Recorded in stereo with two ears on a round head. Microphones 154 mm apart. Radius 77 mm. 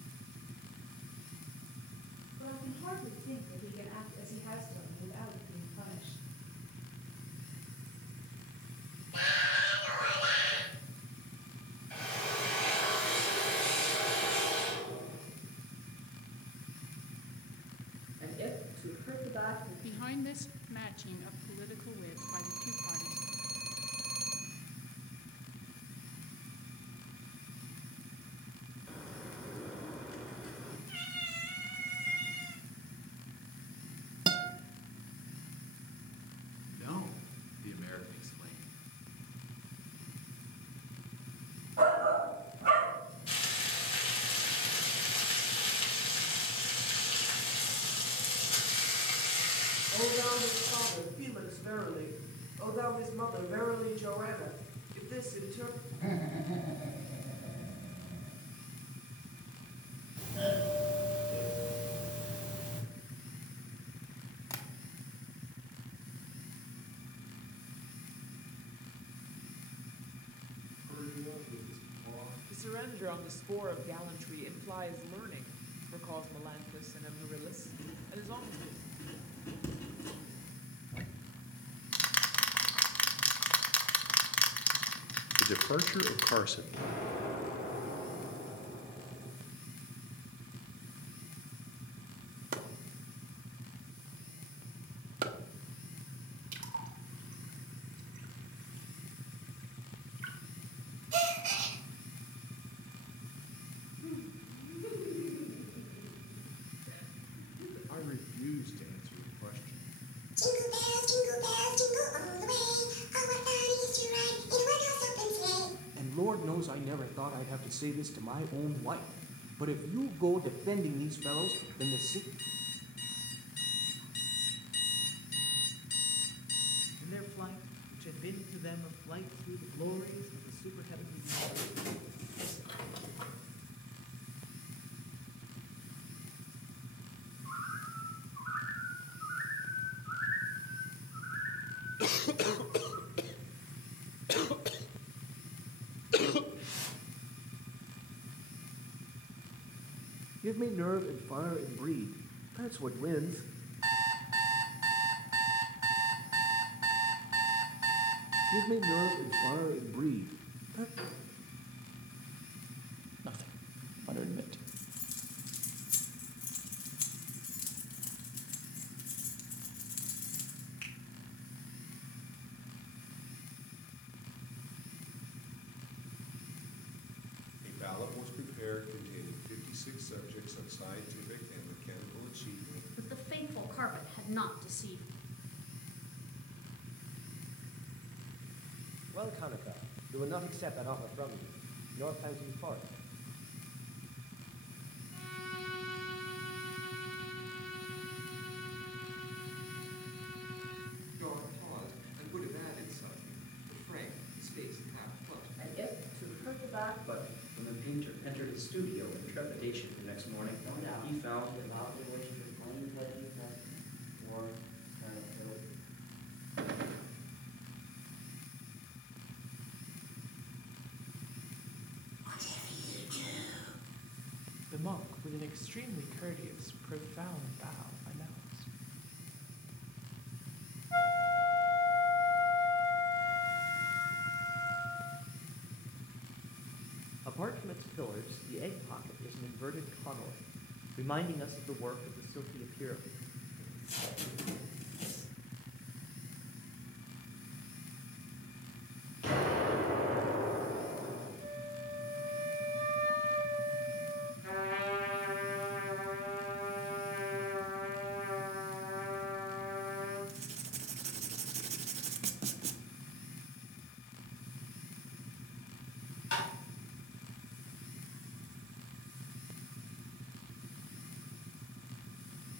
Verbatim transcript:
Well, we hardly think that he can act as he has done without being punished. And if to hurt the back behind this matching of political wits by the two parties, O thou his father, Felix, verily, O thou his mother, verily, Joanna, if this in turn... The surrender on the score of gallantry implies learning, recalls Melanthus and Amaryllis, and is almost... The departure of Carson. I refuse to answer your question. Jingle bells, jingle bells, jingle all the way. Oh, what fun it is to ride in a one-horse open sleigh. And Lord knows I never thought I'd have to say this to my own wife. But if you go defending these fellows, then the sick... In their flight, which had been to them a flight through the glories of the super-heavenly universe, Give me nerve and fire and breed. That's what wins. Give me nerve and fire and breed. That... Nothing. Utter admit. A ballot was prepared containing fifty-six subjects of scientific and mechanical achievement. But the faithful carpet had not deceived me. Well, Connachar, we will not accept that offer from you, nor thank you for it. Your paused and would have added something, but Frank, his face half flushed. And yet, to hurt the back button, when the painter entered his studio in trepidation the next morning, no doubt he found the loudly boisterous plain play that war Colonel Hill. Whatever you do. The monk, with an extremely courteous, profound bow, announced. Apart from its pillars, the egg pocket is an inverted connoid, reminding us of the work of the Sophia Pyramid.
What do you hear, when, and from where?
2.4 s a woman speaking: 65° left (ahead or behind), 3.5 m; by 6.2 s 30° left (ahead or behind), 3 m
9.1 s a shout: 40° left (ahead or behind), 5.5 m
11.9 s a drill: 10° left (ahead or behind), 4 m
18.2 s a woman speaking: 30° right (ahead or behind), 2.5 m
19.8 s a woman speaking: 60° left (ahead or behind), 0.5 m
22.2 s a phone ringing: 5° right (ahead or behind), 0.8 m
28.9 s a bird: 5° left (ahead or behind), 2 m
30.9 s a cat meowing: 15° left (ahead or behind), 3.5 m
34.3 s a guitar: 25° right (ahead or behind), 0.9 m
36.7 s a man speaking: 85° left, 1.3 m
41.8 s a shout: 55° right (ahead or behind), 2 m
43.3 s frying: 30° left (ahead or behind), 1.9 m
49.9 s a woman speaking: centre (ahead or behind), 3 m
55.9 s laughter: 40° left (ahead or behind), 5.5 m
60.2 s a doorbell: 5° right (ahead or behind), 1.8 m
64.5 s tapping: 20° left (ahead or behind), 1.1 m
70.9 s a man speaking: 50° right (ahead or behind), 3 m
72.5 s a woman speaking: 15° right (ahead or behind), 0.8 m
77.7 s writing: 15° left (ahead or behind), 1.5 m
80.9 s ticking: 10° left (ahead or behind), 0.7 m
85.4 s a man speaking: 55° left (ahead or behind), 0.5 m
86.7 s an explosion: 50° left (ahead or behind), 3 m
92.5 s chopping: 50° right (ahead or behind), 0.9 m
96.5 s a splash: 50° right (ahead or behind), 1.9 m
101.1 s a gasp: 45° right (ahead or behind), 2.5 m
104.0 s laughter: 65° left (ahead or behind), 2.5 m
107.9 s a man speaking: 60° left (ahead or behind), 0.6 m
110.4 s singing: 60° left (ahead or behind), 2.5 m
116.0 s a man speaking: 25° right (ahead or behind), 0.6 m
121.2 s an alarm clock: 60° left (ahead or behind), 3.5 m
127.0 s a man speaking: 80° left, 0.7 m
131.0 s tape being pulled: 50° left (ahead or behind), 4 m
132.7 s a squeak: 30° left (ahead or behind), 1.4 m
137.4 s a bird: 10° left (ahead or behind), 4 m
142.0 s a cough: 60° left (ahead or behind), 0.5 m
146.6 s a whoosh: 75° left (ahead or behind), 3.5 m
150.4 s a man speaking: 10° right (ahead or behind), 0.6 m
153.8 s an alarm clock: 20° right (ahead or behind), 1.1 m
158.5 s a man speaking: 30° right (ahead or behind), 0.5 m
161.0 s a piano: 35° left (ahead or behind), 5.5 m
163.2 s a woman speaking: 30° right (ahead or behind), 0.6 m
164.7 s keys jangling: 50° left (ahead or behind), 1.4 m
170.8 s a finger snap: 10° left (ahead or behind), 2.5 m
177.6 s a man speaking: 45° left (ahead or behind), 1.3 m
183.0 s a woman speaking: 70° left (ahead or behind), 1.3 m
189.1 s a man speaking: 30° right (ahead or behind), 0.8 m
195.1 s a violin: 5° left (ahead or behind), 3 m
201.2 s a woman speaking: 55° right (ahead or behind), 2.5 m
205.6 s a woman speaking: centre (ahead or behind), 2.5 m
207.1 s a man speaking: 65° left (ahead or behind), 3.5 m
210.6 s a man speaking: 60° left (ahead or behind), 5 m
216.6 s a gunshot: 65° right (ahead or behind), 0.5 m
222.2 s whispering: 25° left (ahead or behind), 4.5 m
224.7 s a woman speaking: 5° right (ahead or behind), 1.1 m
230.9 s a flute: 20° left (ahead or behind), 1.0 m
237.2 s a man speaking: 10° left (ahead or behind), 0.6 m
243.6 s tape being pulled: 35° left (ahead or behind), 2 m
249.2 s an explosion: 50° left (ahead or behind), 5.5 m
251.4 s a flute: 40° right (ahead or behind), 2.0 m
254.4 s a trumpet: 60° left (ahead or behind), 5.5 m
260.3 s writing: 40° right (ahead or behind), 0.9 m
266.3 s tapping: 70° left (ahead or behind), 4.5 m